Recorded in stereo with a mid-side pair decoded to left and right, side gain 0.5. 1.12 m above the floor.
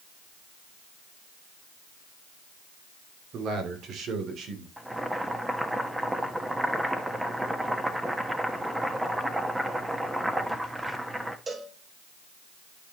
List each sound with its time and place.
3.3 s a man speaking: 65° right, 2.5 m; by 4.7 s 60° right, 3.5 m
4.8 s boiling: 10° right, 1.3 m
11.5 s a cowbell: 35° right, 2.5 m